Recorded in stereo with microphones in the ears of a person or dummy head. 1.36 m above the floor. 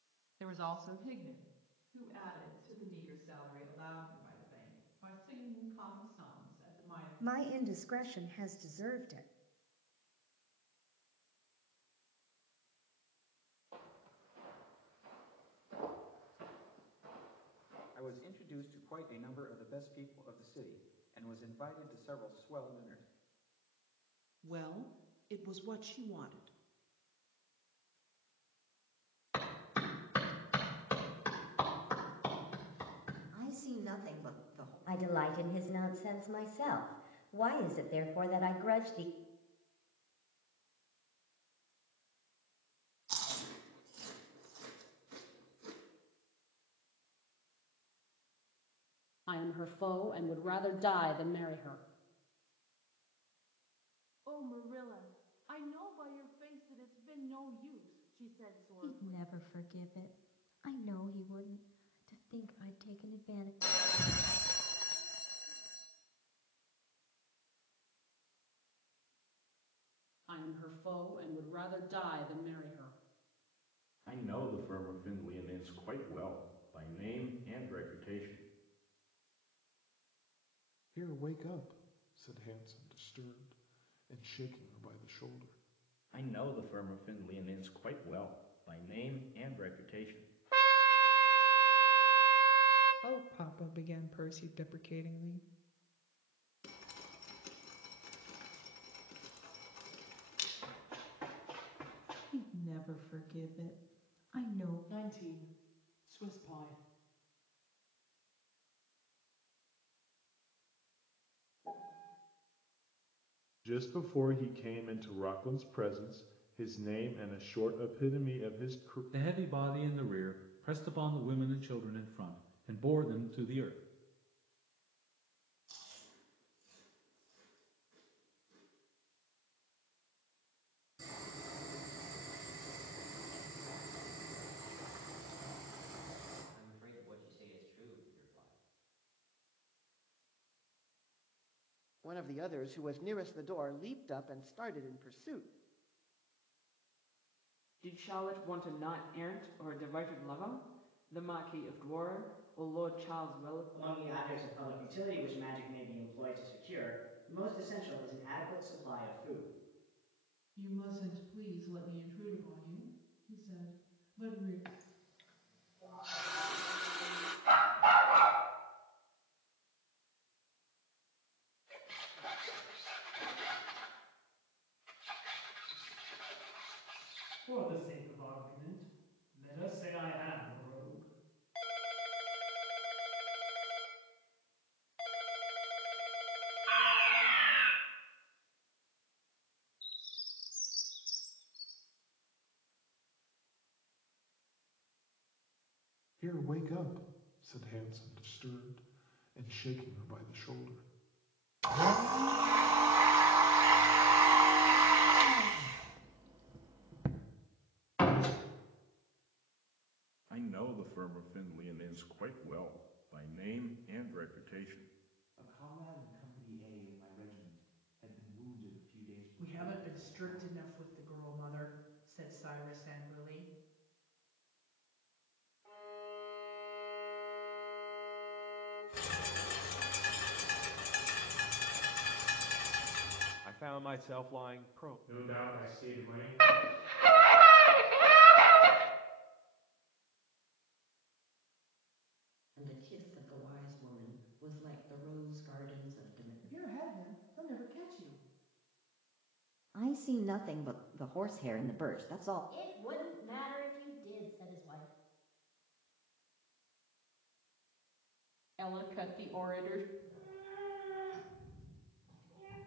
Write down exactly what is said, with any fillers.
There was also Hignett, who added to the meager salary allowed him by the bank by singing comic songs at the mine. My indiscretion has deserved it. I was introduced to quite a number of the best people of the city, and was invited to several swell dinners. Well, it was what she wanted. I see nothing but the whole... I delight in his nonsense myself. Why is it, therefore, that I grudge the... I am her foe and would rather die than marry her. Oh, Marilla, I know by your face that it's been no use, she said sorrowfully. He'd never forgive it. I know he wouldn't. To think I'd taken advantage. I am her foe and would rather die than marry her. I know the firm of Findlay and Ince quite well, by name and reputation. Here, wake up, said Hanson, disturbed, and shaking her by the shoulder. I know the firm of Findlay and Ince quite well, by name and reputation. Oh, Papa, began Percy deprecatingly. He'd never forgive it. I know. Nineteen. Swiss pie. Just before he came into Rockland's presence, his name and a short epitome of his career. The heavy body in the rear pressed upon the women and children in front and bore them to the earth. I'm afraid that what you say is true, he replied. One of the others, who was nearest the door, leaped up and started in pursuit. Did Charlotte want a knight-errant or a devoted lover? The Marquis of Dwarra or Lord Charles Wellesley? Among the objects of public utility which magic may be employed to secure, the most essential is an adequate supply of food. You mustn't please let me intrude upon you, he said, but really... For the sake of argument, let us say I am a rogue. Here, wake up, said Hanson, disturbed, and shaking her by the shoulder. I know the firm of Findlay and Ince quite well, by name and reputation. A comrade in Company A in my regiment had been wounded a few days before. We haven't been strict enough with the girl, Mother, said Cyrus angrily. I found myself lying prone. No doubt I stayed away. And the kiss of the wise woman was like the rose gardens of Demeter. If you're ahead of him, he'll never catch you. I see nothing but the horsehair in the birch, that's all. It wouldn't matter if you did, said his wife. Ella cut the orator's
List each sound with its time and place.
0.4 s a woman speaking: 55° right (ahead or behind), 0.9 m
7.2 s a woman speaking: 60° right (ahead or behind), 0.7 m
13.7 s footsteps: 35° right (ahead or behind), 2.5 m; by 17.9 s 60° right (ahead or behind), 4 m
17.9 s a man speaking: 15° left (ahead or behind), 1.4 m
24.4 s a woman speaking: 55° right (ahead or behind), 1.0 m
29.3 s a clap: 10° left (ahead or behind), 2.5 m
33.3 s a man speaking: 80° right, 2 m
34.9 s a woman speaking: 40° left (ahead or behind), 1.2 m
43.1 s chewing: 85° right, 1.7 m
49.3 s a woman speaking: 20° left (ahead or behind), 0.9 m
54.3 s a woman speaking: 25° right (ahead or behind), 1.5 m
58.8 s a woman speaking: 80° left, 0.6 m
63.6 s a bell: 15° left (ahead or behind), 0.6 m
70.3 s a woman speaking: 70° right (ahead or behind), 2 m
74.1 s a man speaking: centre (ahead or behind), 3 m
81.0 s a man speaking: 25° left (ahead or behind), 0.7 m
86.1 s a man speaking: 35° left (ahead or behind), 1.0 m
90.5 s a trumpet: 15° right (ahead or behind), 0.7 m
93.0 s a woman speaking: 35° left (ahead or behind), 0.6 m
96.6 s dripping: 40° left (ahead or behind), 1.4 m
100.6 s running footsteps: 15° right (ahead or behind), 5 m; by 102.2 s 5° right (ahead or behind), 5 m
102.3 s a woman speaking: 5° right (ahead or behind), 2.0 m
104.9 s a woman speaking: 35° left (ahead or behind), 2.5 m
111.7 s a piano: 10° left (ahead or behind), 1.0 m
113.7 s a man speaking: centre (ahead or behind), 0.6 m
119.1 s a man speaking: 35° right (ahead or behind), 0.6 m
125.7 s chewing: 85° right, 5.5 m
131.0 s boiling: 20° right (ahead or behind), 6.5 m
136.5 s a man speaking: 30° right (ahead or behind), 5.5 m
142.0 s a man speaking: centre (ahead or behind), 0.5 m
147.8 s a woman speaking: 5° left (ahead or behind), 1.2 m
153.7 s a man speaking: 85° right, 7.5 m
160.6 s a woman speaking: 25° right (ahead or behind), 6.5 m
164.7 s a running tap: centre (ahead or behind), 1.2 m
167.5 s a dog barking: 40° right (ahead or behind), 2.5 m
171.7 s a squeak: 5° right (ahead or behind), 2.0 m
177.5 s a woman speaking: 80° right, 6.5 m
181.6 s a ringtone: 10° left (ahead or behind), 1.1 m
186.7 s a fire alarm: 80° right, 6.5 m
189.8 s a bird: 10° left (ahead or behind), 0.9 m
196.2 s a man speaking: 5° left (ahead or behind), 1.5 m
201.6 s a blender: 15° right (ahead or behind), 0.6 m
208.0 s a door slam: 10° left (ahead or behind), 1.2 m
210.3 s a man speaking: 50° right (ahead or behind), 1.0 m
215.4 s a man speaking: 45° right (ahead or behind), 2.5 m
219.4 s a woman speaking: 75° right (ahead or behind), 5.5 m
225.7 s a violin: 15° left (ahead or behind), 2.0 m
228.9 s a bird: 40° left (ahead or behind), 0.9 m
233.4 s a man speaking: centre (ahead or behind), 0.6 m
235.1 s a man speaking: 80° right, 4.5 m
236.4 s a scream: 85° right, 1.8 m
242.6 s a woman speaking: 65° right (ahead or behind), 3 m
246.4 s a man speaking: 35° right (ahead or behind), 6.5 m
249.7 s a man speaking: 10° right (ahead or behind), 0.6 m
252.5 s a woman speaking: 15° left (ahead or behind), 3.5 m
258.6 s a woman speaking: 15° right (ahead or behind), 2 m
259.9 s a cat meowing: 45° right (ahead or behind), 6.5 m